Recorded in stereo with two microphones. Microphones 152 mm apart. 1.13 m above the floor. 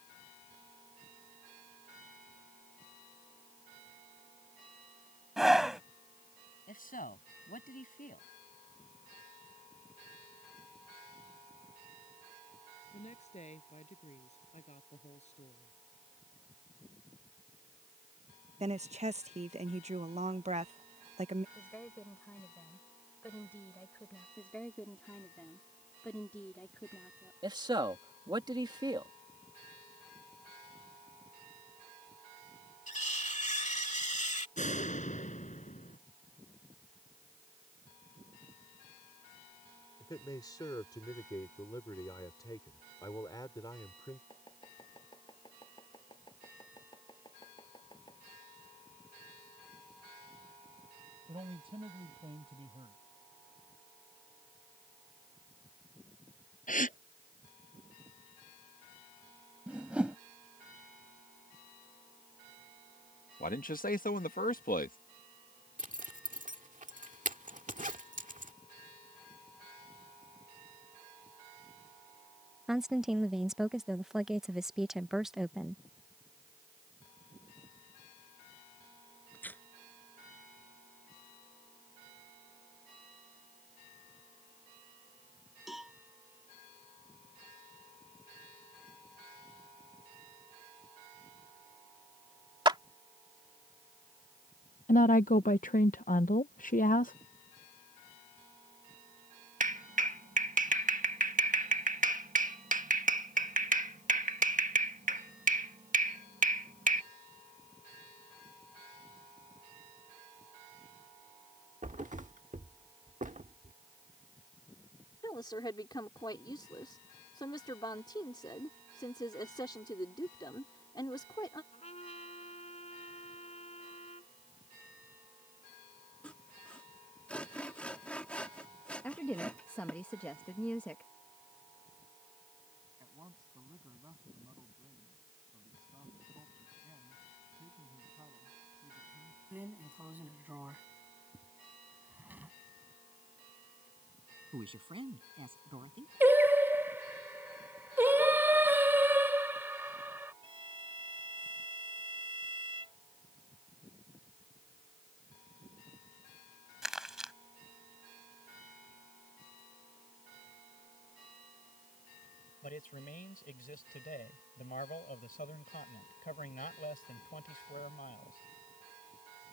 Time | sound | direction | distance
5.4 | a scream | centre (ahead or behind) | ?
6.7 | a man speaking | 65° left (ahead or behind) | ?
12.9 | a woman speaking | 50° left (ahead or behind) | ?
18.6 | a woman speaking | 45° right (ahead or behind) | ?
21.6 | a woman speaking | 15° left (ahead or behind) | ?
24.4 | a woman speaking | 10° left (ahead or behind) | ?
27.4 | a man speaking | 30° right (ahead or behind) | ?
32.9 | cutlery clinking | 50° left (ahead or behind) | ?
34.6 | a door slam | 55° left (ahead or behind) | ?
40.0 | a man speaking | 25° left (ahead or behind) | ?
44.3 | chopping | 30° left (ahead or behind) | ?
51.3 | a man speaking | 35° right (ahead or behind) | ?
56.7 | a gasp | 60° left (ahead or behind) | ?
59.7 | a whoosh | 5° right (ahead or behind) | ?
63.4 | a man speaking | 70° left (ahead or behind) | ?
65.8 | a zipper | 60° right (ahead or behind) | ?
72.7 | a woman speaking | 5° right (ahead or behind) | ?
79.3 | tearing paper | 10° left (ahead or behind) | ?
85.7 | a cowbell | centre (ahead or behind) | ?
92.7 | a clap | 30° right (ahead or behind) | ?
94.9 | a woman speaking | 60° left (ahead or behind) | ?
99.6 | a clap | 60° right (ahead or behind) | ?
111.8 | a thud | 55° right (ahead or behind) | ?
115.2 | a woman speaking | 30° left (ahead or behind) | ?
121.7 | a trumpet | 45° left (ahead or behind) | ?
126.2 | sawing | 10° left (ahead or behind) | ?
129.0 | a woman speaking | 10° left (ahead or behind) | ?
133.0 | a man speaking | 20° right (ahead or behind) | ?
139.5 | a drawer | 10° right (ahead or behind) | ?
144.5 | a man speaking | 35° right (ahead or behind) | ?
146.2 | singing | 15° right (ahead or behind) | ?
150.4 | a violin | 35° right (ahead or behind) | ?
156.8 | crumpling | 5° right (ahead or behind) | ?
162.6 | a man speaking | 65° left (ahead or behind) | ?